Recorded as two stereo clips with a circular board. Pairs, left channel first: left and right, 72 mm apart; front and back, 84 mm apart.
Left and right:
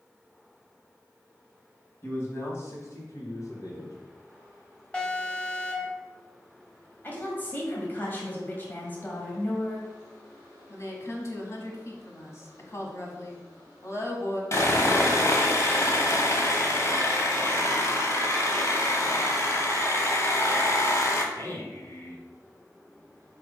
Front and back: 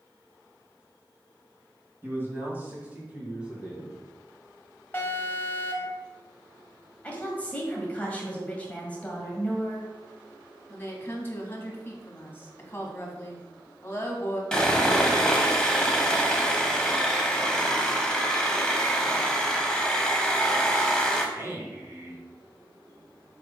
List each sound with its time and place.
2.0 s a man speaking: 135° left, 2 m; by 4.0 s 100° left, 3 m
4.9 s an alarm: 35° left, 1.5 m
7.0 s a woman speaking: 60° left, 1.5 m
10.7 s a woman speaking: 55° left, 1.5 m
14.5 s sawing: 75° left, 1.0 m
21.4 s a man speaking: 125° left, 2 m